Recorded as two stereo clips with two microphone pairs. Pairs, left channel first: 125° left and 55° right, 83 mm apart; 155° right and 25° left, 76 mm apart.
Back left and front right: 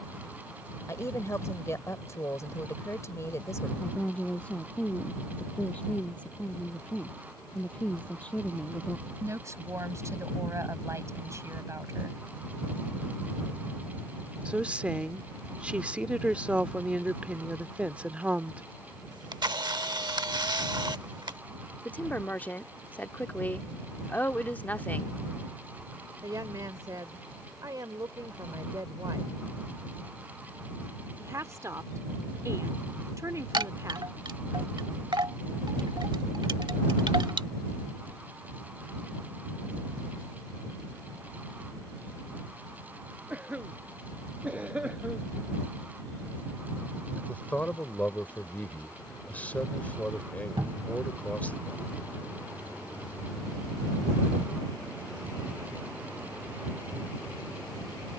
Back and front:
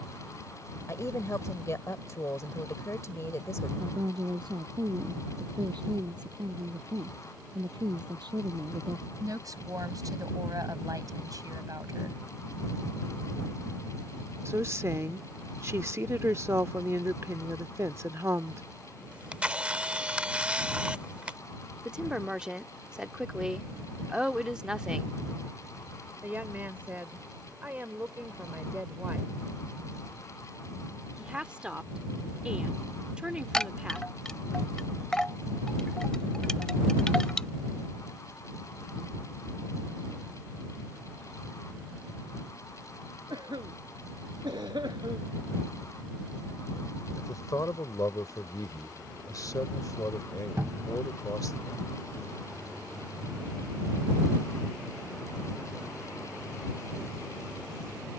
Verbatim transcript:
I even helped him get up tools until it occurred to me that this would... I gradually saw clearly the first rain surprising the fence, and the trees that shielded me with it. Noakes warmed to the aura of light and cheer about her. So saying, she seated herself on the underpinning of the fence and hummed. The timber merchant said quickly, "Oh, it is nothing." The young man said, "I am looking for my dead wife." He half stopped, and, turning from the path, At the thought of a lover for Vivi, a sudden flood of anger poured across the young man.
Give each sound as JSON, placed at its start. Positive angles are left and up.
{"t": 0.9, "sound": "a woman speaking", "azimuth_deg": 170}
{"t": 3.8, "sound": "a woman speaking", "azimuth_deg": 50}
{"t": 9.2, "sound": "a woman speaking", "azimuth_deg": -5}
{"t": 14.4, "sound": "a woman speaking", "azimuth_deg": 15}
{"t": 19.1, "sound": "a camera shutter", "azimuth_deg": -45}
{"t": 21.9, "sound": "a woman speaking", "azimuth_deg": 95}
{"t": 26.2, "sound": "a woman speaking", "azimuth_deg": -30}
{"t": 31.2, "sound": "a woman speaking", "azimuth_deg": -40}
{"t": 33.5, "sound": "a chime", "azimuth_deg": -70}
{"t": 43.3, "sound": "a cough", "azimuth_deg": 15}
{"t": 47.2, "sound": "a man speaking", "azimuth_deg": -170}
{"t": 50.6, "sound": "a cupboard door", "azimuth_deg": -30}